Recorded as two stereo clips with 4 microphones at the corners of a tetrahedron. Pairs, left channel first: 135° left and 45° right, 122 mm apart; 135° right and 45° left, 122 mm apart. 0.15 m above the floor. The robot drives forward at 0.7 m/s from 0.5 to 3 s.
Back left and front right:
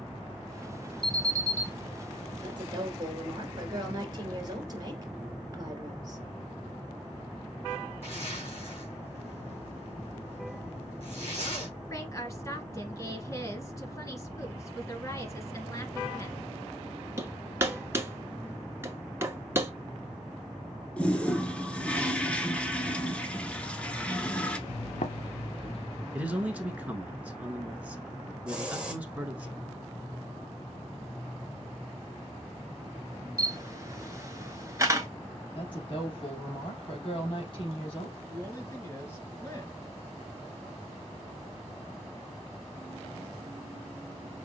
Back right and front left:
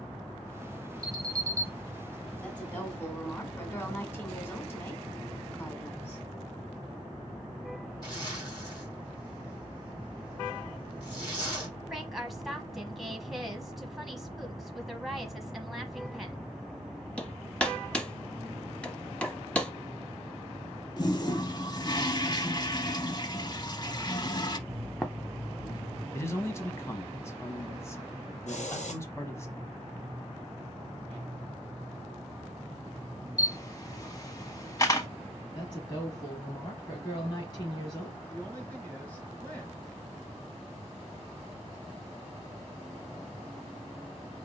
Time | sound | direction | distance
1.0 | an alarm | straight ahead | 1.4 m
2.4 | a woman speaking | 60° right | 2 m
8.0 | a zipper | 170° left | 3.5 m
11.9 | a woman speaking | 130° left | 1.1 m
17.2 | hammering | 65° right | 0.9 m
21.0 | a toilet flushing | 155° right | 0.6 m
24.7 | footsteps | 105° left | 0.5 m
26.1 | a man speaking | 105° right | 1.0 m
28.5 | a hiss | 125° right | 1.4 m
33.4 | a camera shutter | 90° right | 0.9 m
35.5 | a woman speaking | 175° left | 3.5 m
38.3 | a woman speaking | 160° left | 1.8 m